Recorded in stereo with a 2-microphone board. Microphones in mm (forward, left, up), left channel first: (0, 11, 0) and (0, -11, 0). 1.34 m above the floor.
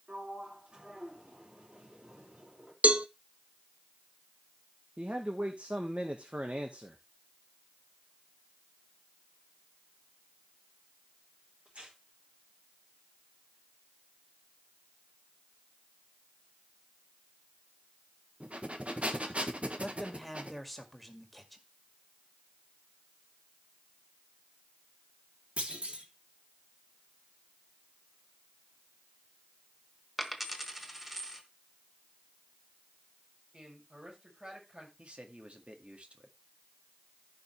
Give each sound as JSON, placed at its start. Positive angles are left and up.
{"t": 0.1, "sound": "a sliding door", "side_deg": -40, "distance_m": 3.0}
{"t": 2.8, "sound": "a cowbell", "side_deg": -75, "distance_m": 0.7}
{"t": 5.0, "sound": "a man speaking", "side_deg": -85, "distance_m": 1.4}
{"t": 11.7, "sound": "tearing paper", "side_deg": -70, "distance_m": 4.5}
{"t": 18.4, "sound": "breathing", "side_deg": -70, "distance_m": 1.6}
{"t": 19.8, "sound": "a man speaking", "side_deg": 0, "distance_m": 2.0}
{"t": 25.6, "sound": "a clunk", "side_deg": -65, "distance_m": 3.5}
{"t": 30.2, "sound": "a dropped coin", "side_deg": -10, "distance_m": 1.5}
{"t": 33.5, "sound": "a man speaking", "side_deg": -55, "distance_m": 6.0}
{"t": 35.0, "sound": "a man speaking", "side_deg": -65, "distance_m": 2.0}